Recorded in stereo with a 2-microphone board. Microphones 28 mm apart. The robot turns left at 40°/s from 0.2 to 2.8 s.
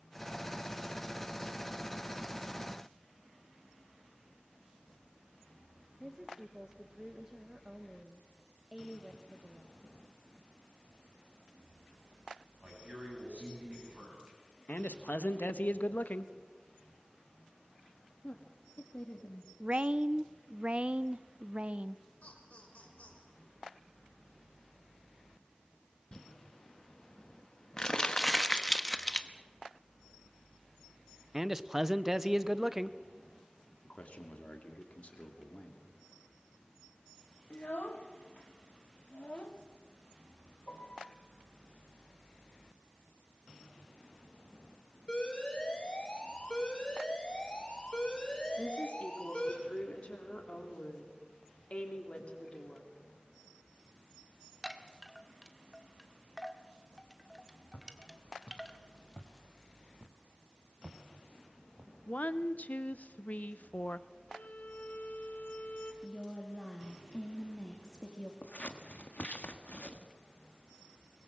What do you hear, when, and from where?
6.0 s a woman speaking: 25° right (ahead or behind), 1.1 m
12.6 s a man speaking: 50° right (ahead or behind), 9.5 m
14.7 s a man speaking: 80° left, 1.1 m
18.2 s a woman speaking: 45° left (ahead or behind), 2 m
19.6 s a woman speaking: 45° right (ahead or behind), 0.6 m
22.2 s laughter: 55° left (ahead or behind), 5 m
26.1 s crumpling: 25° left (ahead or behind), 1.0 m
31.3 s a man speaking: 15° right (ahead or behind), 0.7 m
33.8 s a man speaking: 50° left (ahead or behind), 2.5 m
37.5 s a child speaking: 60° left (ahead or behind), 1.9 m
40.7 s a piano: 45° left (ahead or behind), 4 m
45.1 s an alarm: 30° left (ahead or behind), 5.5 m
48.6 s a woman speaking: 50° left (ahead or behind), 3.5 m
54.6 s a chime: 5° right (ahead or behind), 1.5 m
57.7 s footsteps: 55° left (ahead or behind), 4 m; by 61.9 s 50° right (ahead or behind), 4 m
62.1 s a woman speaking: 65° left (ahead or behind), 0.9 m
64.3 s a violin: 70° left (ahead or behind), 1.8 m
66.0 s a woman speaking: 15° left (ahead or behind), 2 m
68.4 s scissors: 60° left (ahead or behind), 1.4 m